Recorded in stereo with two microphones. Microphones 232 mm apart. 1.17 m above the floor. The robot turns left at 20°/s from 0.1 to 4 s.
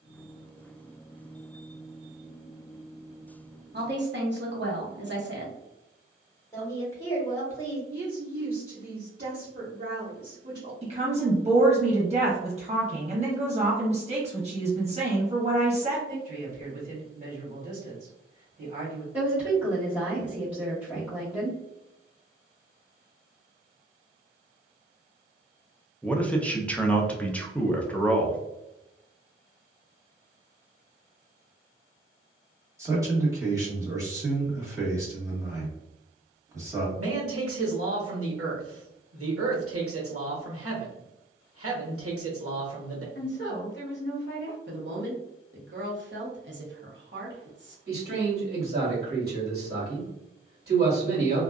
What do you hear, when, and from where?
3.7 s a woman speaking: 45° right (ahead or behind), 0.9 m; by 5.6 s 50° right (ahead or behind), 0.9 m
6.5 s a woman speaking: 15° left (ahead or behind), 1.5 m
7.9 s a woman speaking: 45° right (ahead or behind), 1.2 m
10.8 s a woman speaking: 30° right (ahead or behind), 0.8 m
16.1 s a man speaking: 35° right (ahead or behind), 1.8 m
19.1 s a woman speaking: 5° right (ahead or behind), 1.2 m
26.0 s a man speaking: 5° left (ahead or behind), 0.5 m
32.8 s a man speaking: 15° right (ahead or behind), 1.5 m
37.0 s a man speaking: 75° right (ahead or behind), 1.0 m
43.1 s a woman speaking: 50° left (ahead or behind), 0.8 m
44.7 s a woman speaking: 50° right (ahead or behind), 1.0 m
47.9 s a man speaking: 45° right (ahead or behind), 1.6 m